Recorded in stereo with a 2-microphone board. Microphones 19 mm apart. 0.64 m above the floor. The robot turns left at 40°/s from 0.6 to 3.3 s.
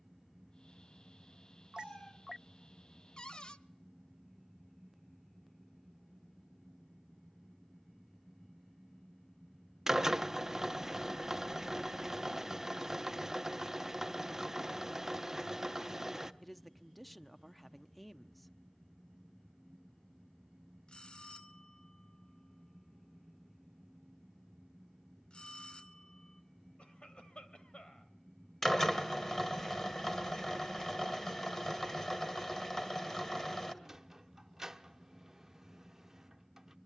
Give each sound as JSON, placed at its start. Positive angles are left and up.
{"t": 1.8, "sound": "a cat meowing", "side_deg": -55, "distance_m": 10.0}
{"t": 3.2, "sound": "a cupboard door", "side_deg": 50, "distance_m": 0.7}
{"t": 9.9, "sound": "a drill", "side_deg": -20, "distance_m": 0.8}
{"t": 16.4, "sound": "a man speaking", "side_deg": 5, "distance_m": 0.9}
{"t": 20.9, "sound": "a bell", "side_deg": 60, "distance_m": 0.8}
{"t": 26.8, "sound": "a cough", "side_deg": 70, "distance_m": 3.0}
{"t": 28.6, "sound": "a drill", "side_deg": 20, "distance_m": 2.0}
{"t": 33.8, "sound": "a sliding door", "side_deg": -25, "distance_m": 0.8}